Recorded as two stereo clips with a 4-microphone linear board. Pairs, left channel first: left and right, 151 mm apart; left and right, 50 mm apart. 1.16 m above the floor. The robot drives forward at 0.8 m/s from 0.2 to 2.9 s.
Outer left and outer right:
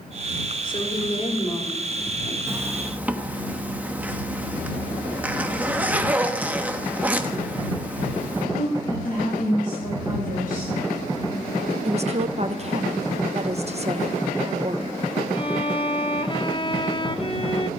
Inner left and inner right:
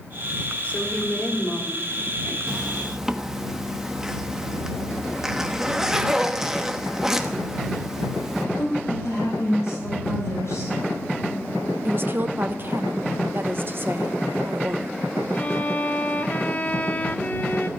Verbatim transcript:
So he named Mom. He was killed by the cat, that is to say, by order.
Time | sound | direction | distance
0.6 | a woman speaking | 35° left (ahead or behind) | 4 m
2.5 | a zipper | 15° right (ahead or behind) | 0.8 m
8.6 | a woman speaking | 75° left (ahead or behind) | 8.5 m
11.8 | a woman speaking | 45° right (ahead or behind) | 1.1 m
15.3 | a violin | 40° left (ahead or behind) | 0.9 m